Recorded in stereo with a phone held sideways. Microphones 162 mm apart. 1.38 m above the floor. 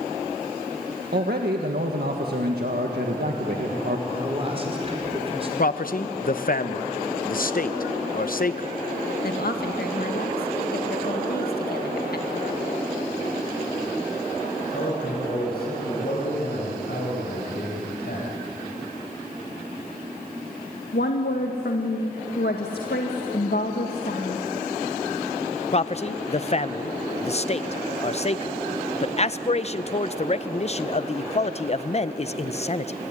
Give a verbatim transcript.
Already, the Northern officer in charge had evacuated part of the last property, the family, the state are sacred. And often during murders, if we're told things together get One word from you who are disgraced in vulgar style. Property, the family, the state are sacred, but aspiration towards the recognition of the equality of men is insanity.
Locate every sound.
1.1 s a man speaking: 80° right, 1.6 m
4.1 s a woman speaking: 35° right (ahead or behind), 5 m
5.6 s a man speaking: 60° left (ahead or behind), 0.9 m
9.2 s a woman speaking: 70° left (ahead or behind), 2 m
14.6 s a man speaking: 75° left (ahead or behind), 7 m
20.9 s a woman speaking: 85° left, 1.7 m
25.7 s a man speaking: 40° left (ahead or behind), 0.7 m